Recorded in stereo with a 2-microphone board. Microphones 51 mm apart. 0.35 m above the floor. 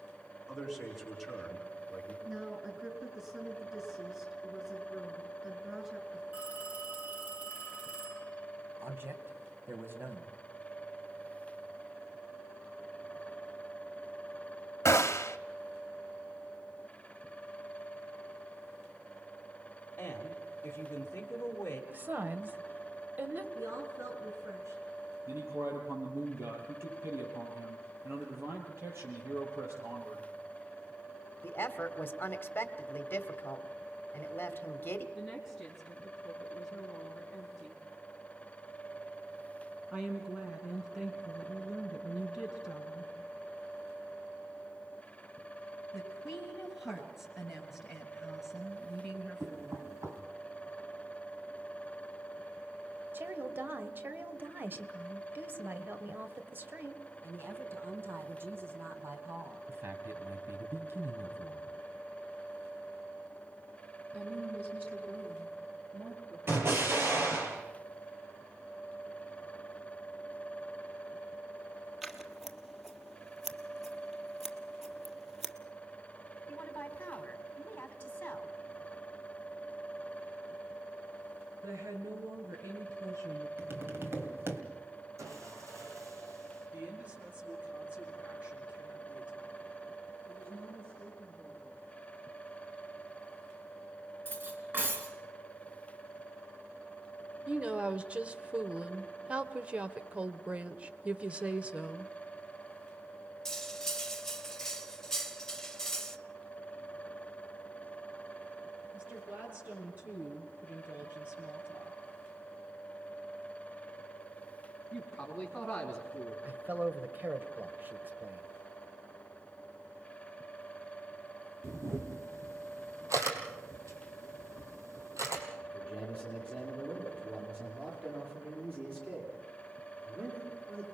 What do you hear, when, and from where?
0.5 s a man speaking: centre (ahead or behind), 5 m
2.2 s a woman speaking: 10° right (ahead or behind), 5 m
6.3 s a phone ringing: 35° right (ahead or behind), 7 m
8.8 s a man speaking: 50° right (ahead or behind), 2 m
14.8 s a gunshot: 65° left (ahead or behind), 0.8 m
20.0 s a woman speaking: 35° left (ahead or behind), 1.6 m
21.9 s a woman speaking: 40° right (ahead or behind), 1.4 m
23.6 s a woman speaking: 70° right (ahead or behind), 4 m
25.3 s a man speaking: 55° right (ahead or behind), 7.5 m
31.4 s a woman speaking: 40° left (ahead or behind), 1.6 m
35.1 s a woman speaking: 5° right (ahead or behind), 4 m
39.9 s a woman speaking: 15° right (ahead or behind), 4.5 m
45.9 s a woman speaking: 5° right (ahead or behind), 5.5 m
49.4 s knocking: 65° right (ahead or behind), 3 m
53.1 s a woman speaking: 45° right (ahead or behind), 1.4 m
57.2 s a woman speaking: 50° right (ahead or behind), 3 m
59.7 s a man speaking: 50° right (ahead or behind), 2.5 m
64.1 s a woman speaking: 35° right (ahead or behind), 5.5 m
66.5 s an explosion: 55° right (ahead or behind), 5 m
72.0 s scissors: 5° right (ahead or behind), 1.4 m
76.5 s a woman speaking: 25° left (ahead or behind), 3 m
81.6 s a woman speaking: 80° right, 4.5 m
83.6 s tapping: 55° right (ahead or behind), 2.5 m
85.2 s sawing: 85° right, 3.5 m
86.7 s a man speaking: 30° right (ahead or behind), 7 m
90.3 s a woman speaking: 45° right (ahead or behind), 7 m
94.2 s cutlery clinking: 40° right (ahead or behind), 3 m
97.5 s a woman speaking: 25° right (ahead or behind), 0.9 m
103.5 s cutlery clinking: 10° left (ahead or behind), 0.7 m
108.9 s a woman speaking: 40° right (ahead or behind), 6.5 m
114.9 s a man speaking: 10° left (ahead or behind), 3.5 m
116.5 s a man speaking: 40° right (ahead or behind), 1.3 m
121.6 s a camera shutter: 75° right (ahead or behind), 3.5 m
125.6 s a man speaking: 40° right (ahead or behind), 9.5 m